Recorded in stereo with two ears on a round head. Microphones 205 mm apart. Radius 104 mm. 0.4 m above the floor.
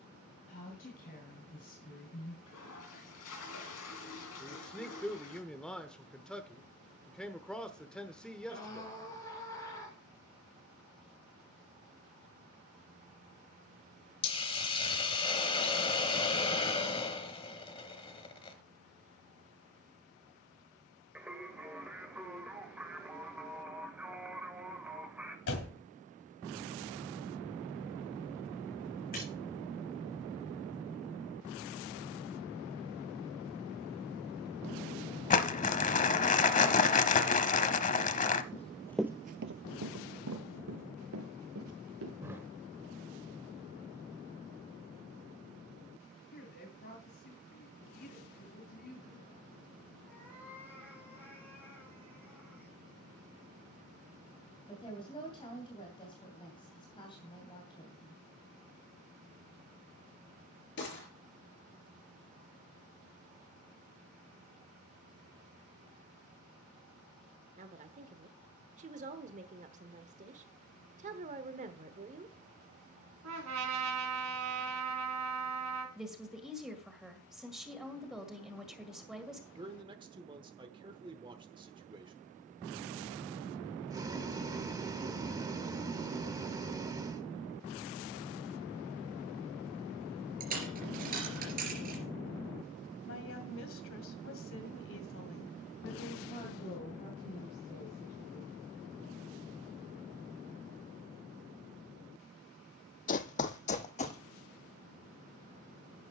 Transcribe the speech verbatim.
How to carry this burden. We sneaked through the Union lines from Kentucky and came across the Tennessee yesterday. But there was no telling to what desperate lengths his passion might walk toward him. Now that I think of it, she was always making up some nice dish. Tell her I remember it, will you? This was the easier for her, since she owned the building in which her display was. During the next two months, I carefully watched the situation. My young mistress was sitting easily. But a smart girl, how can you stay secure?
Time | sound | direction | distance
0.5 | a woman speaking | 40° left (ahead or behind) | 2 m
2.5 | a toilet flushing | 70° left (ahead or behind) | 3.5 m
4.4 | a man speaking | 5° left (ahead or behind) | 0.9 m
8.5 | a scream | 15° left (ahead or behind) | 4.5 m
14.2 | a hiss | 25° left (ahead or behind) | 1.0 m
21.1 | singing | 5° right (ahead or behind) | 1.2 m
25.5 | a door slam | 65° left (ahead or behind) | 2 m
29.1 | a splash | 40° left (ahead or behind) | 7.5 m
35.3 | crumpling | 35° left (ahead or behind) | 0.8 m
38.5 | running footsteps | 30° left (ahead or behind) | 1.1 m
42.2 | a thud | 10° right (ahead or behind) | 2 m
46.3 | a woman speaking | 45° left (ahead or behind) | 8 m
50.1 | a cat meowing | 10° right (ahead or behind) | 3.5 m
54.7 | a woman speaking | 20° left (ahead or behind) | 3 m
60.8 | a gunshot | 50° left (ahead or behind) | 6.5 m
67.6 | a woman speaking | 30° right (ahead or behind) | 0.9 m
73.2 | a trumpet | 75° right (ahead or behind) | 3.5 m
76.0 | a woman speaking | 5° right (ahead or behind) | 1.8 m
79.5 | a man speaking | 20° right (ahead or behind) | 1.1 m
83.9 | boiling | 15° right (ahead or behind) | 0.9 m
90.4 | a dropped coin | 35° right (ahead or behind) | 3.5 m
93.0 | a woman speaking | 60° left (ahead or behind) | 2 m
96.3 | a woman speaking | 30° left (ahead or behind) | 4.5 m
103.1 | running footsteps | 35° left (ahead or behind) | 0.7 m